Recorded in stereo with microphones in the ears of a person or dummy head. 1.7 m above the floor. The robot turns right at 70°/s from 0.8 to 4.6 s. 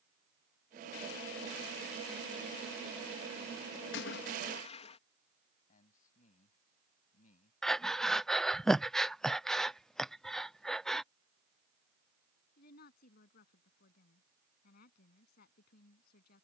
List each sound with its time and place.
3.9 s a splash: 90° left; by 5.0 s 135° left
5.7 s a man speaking: 45° left (ahead or behind)
7.6 s breathing: 5° left (ahead or behind)
12.6 s a woman speaking: 60° left (ahead or behind)